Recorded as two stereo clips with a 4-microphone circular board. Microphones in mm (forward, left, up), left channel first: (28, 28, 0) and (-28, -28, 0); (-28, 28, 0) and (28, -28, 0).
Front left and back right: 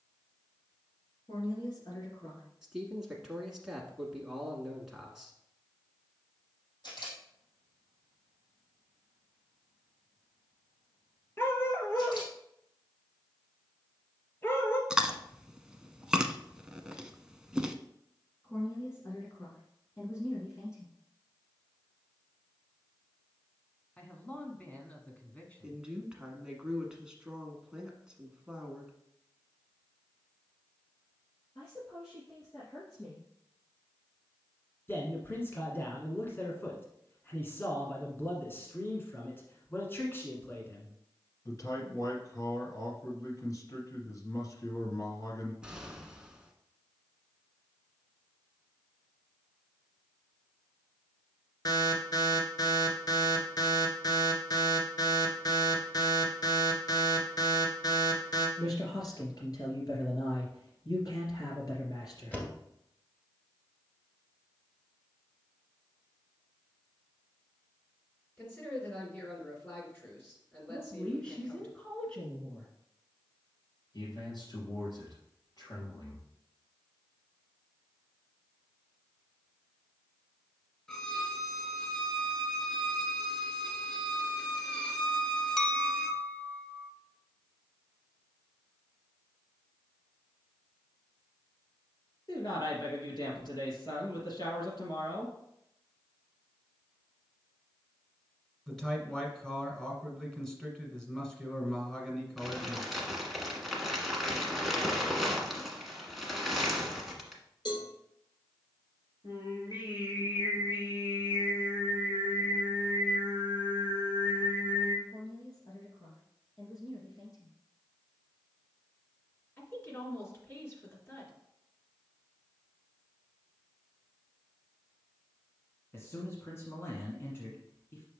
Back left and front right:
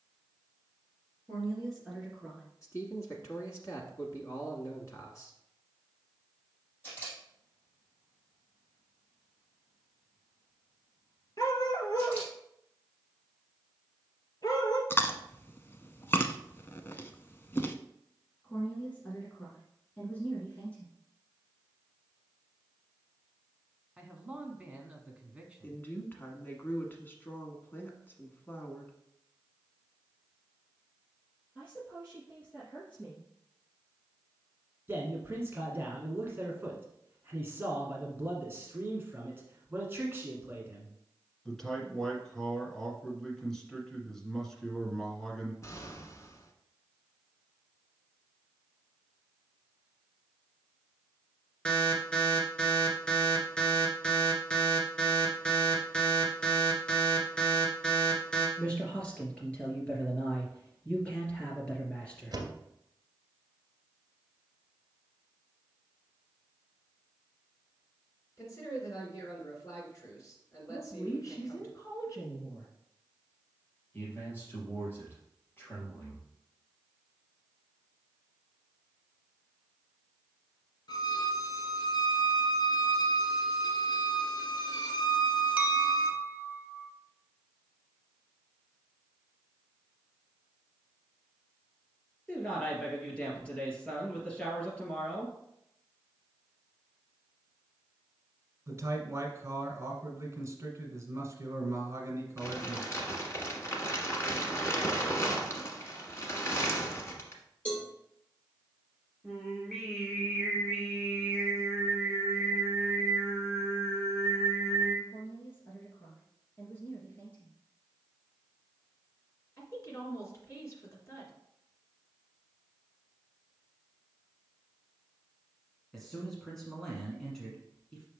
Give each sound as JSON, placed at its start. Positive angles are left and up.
{"t": 1.3, "sound": "a woman speaking", "azimuth_deg": 45, "distance_m": 2.5}
{"t": 2.6, "sound": "a man speaking", "azimuth_deg": 145, "distance_m": 1.3}
{"t": 6.8, "sound": "a camera shutter", "azimuth_deg": 70, "distance_m": 4.0}
{"t": 11.4, "sound": "a dog barking", "azimuth_deg": 105, "distance_m": 1.1}
{"t": 14.9, "sound": "chewing", "azimuth_deg": 155, "distance_m": 0.5}
{"t": 18.4, "sound": "a woman speaking", "azimuth_deg": 75, "distance_m": 1.4}
{"t": 24.0, "sound": "a man speaking", "azimuth_deg": 10, "distance_m": 1.0}
{"t": 25.6, "sound": "a woman speaking", "azimuth_deg": 155, "distance_m": 1.2}
{"t": 31.6, "sound": "a woman speaking", "azimuth_deg": 65, "distance_m": 3.0}
{"t": 34.9, "sound": "a man speaking", "azimuth_deg": 0, "distance_m": 1.4}
{"t": 41.5, "sound": "a man speaking", "azimuth_deg": 50, "distance_m": 1.7}
{"t": 45.6, "sound": "an explosion", "azimuth_deg": 150, "distance_m": 0.7}
{"t": 51.6, "sound": "an alarm", "azimuth_deg": 60, "distance_m": 1.6}
{"t": 58.6, "sound": "a man speaking", "azimuth_deg": 60, "distance_m": 2.5}
{"t": 62.3, "sound": "a door slam", "azimuth_deg": -20, "distance_m": 1.5}
{"t": 68.4, "sound": "a man speaking", "azimuth_deg": 100, "distance_m": 2.5}
{"t": 70.7, "sound": "a woman speaking", "azimuth_deg": 120, "distance_m": 2.5}
{"t": 73.9, "sound": "a man speaking", "azimuth_deg": 75, "distance_m": 3.0}
{"t": 80.9, "sound": "a violin", "azimuth_deg": 125, "distance_m": 1.0}
{"t": 85.6, "sound": "a clink", "azimuth_deg": -25, "distance_m": 0.7}
{"t": 92.3, "sound": "a man speaking", "azimuth_deg": 60, "distance_m": 2.5}
{"t": 98.7, "sound": "a man speaking", "azimuth_deg": -30, "distance_m": 1.6}
{"t": 102.4, "sound": "crumpling", "azimuth_deg": 135, "distance_m": 1.3}
{"t": 107.7, "sound": "a cowbell", "azimuth_deg": 60, "distance_m": 4.0}
{"t": 109.2, "sound": "singing", "azimuth_deg": 50, "distance_m": 2.5}
{"t": 115.0, "sound": "a woman speaking", "azimuth_deg": 75, "distance_m": 2.0}
{"t": 119.6, "sound": "a woman speaking", "azimuth_deg": 95, "distance_m": 2.5}
{"t": 125.9, "sound": "a man speaking", "azimuth_deg": 55, "distance_m": 1.5}